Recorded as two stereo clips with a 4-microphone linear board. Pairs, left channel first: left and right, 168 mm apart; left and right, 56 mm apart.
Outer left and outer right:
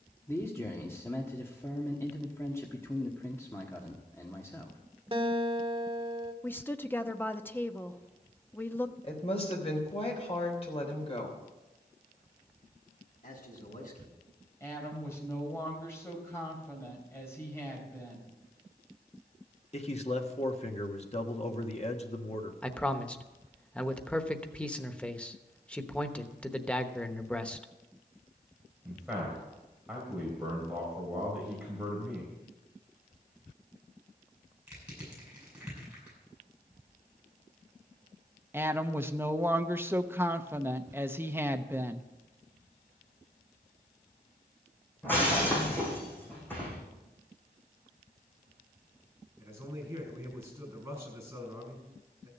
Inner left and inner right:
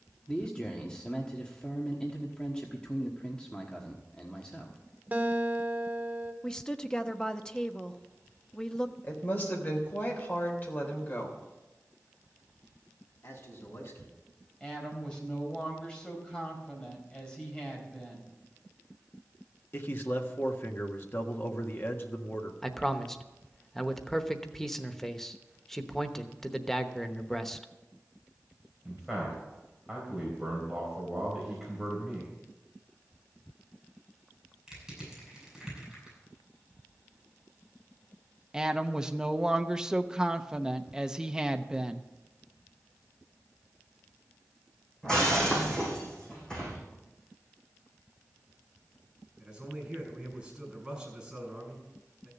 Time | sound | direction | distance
0.3 | a man speaking | 15° left (ahead or behind) | 1.3 m
5.1 | a guitar | 30° right (ahead or behind) | 1.2 m
6.4 | a woman speaking | 10° left (ahead or behind) | 0.8 m
9.0 | a woman speaking | 35° left (ahead or behind) | 3.5 m
13.2 | a man speaking | 50° left (ahead or behind) | 4.5 m
14.6 | a woman speaking | 15° left (ahead or behind) | 4 m
19.7 | a man speaking | 40° left (ahead or behind) | 1.4 m
22.6 | a man speaking | 5° left (ahead or behind) | 0.9 m
28.9 | a man speaking | 5° right (ahead or behind) | 4 m
34.7 | crushing | 5° right (ahead or behind) | 8.5 m
38.5 | a woman speaking | 15° right (ahead or behind) | 0.8 m
45.0 | breaking glass | 10° left (ahead or behind) | 6.5 m
49.4 | a man speaking | 15° right (ahead or behind) | 7 m